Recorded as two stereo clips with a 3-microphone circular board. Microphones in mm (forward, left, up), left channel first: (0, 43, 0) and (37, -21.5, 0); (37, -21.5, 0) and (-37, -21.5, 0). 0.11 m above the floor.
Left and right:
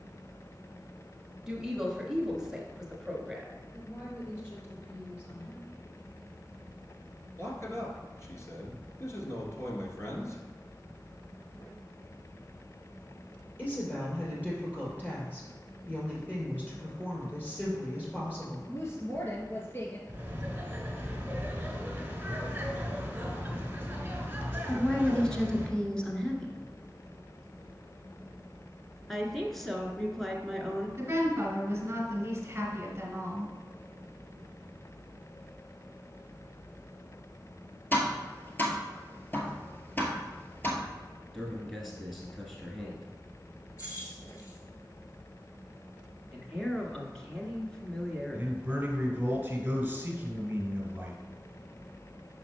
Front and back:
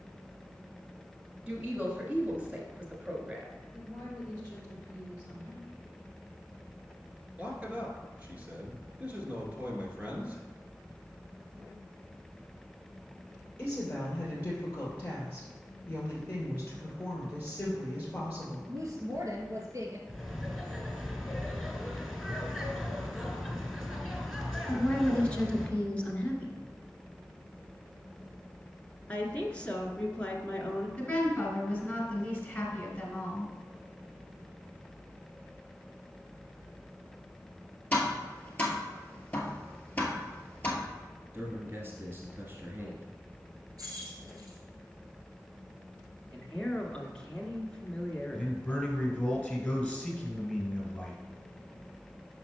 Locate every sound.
1.5 s a woman speaking: 140° right, 1.1 m
3.7 s a woman speaking: 65° left, 3.5 m
7.4 s a man speaking: 125° left, 1.6 m
13.6 s a woman speaking: 60° left, 2.5 m
18.7 s a woman speaking: 160° left, 2.5 m
20.1 s laughter: 80° right, 1.3 m
24.7 s a woman speaking: 55° left, 1.4 m
29.1 s a woman speaking: 40° left, 1.1 m
31.0 s a woman speaking: 50° right, 1.6 m
37.9 s tapping: 65° left, 1.2 m
41.3 s a man speaking: 160° right, 1.2 m
43.8 s keys jangling: 160° left, 2.5 m
46.3 s a man speaking: 60° left, 1.2 m
48.3 s a man speaking: 40° right, 1.5 m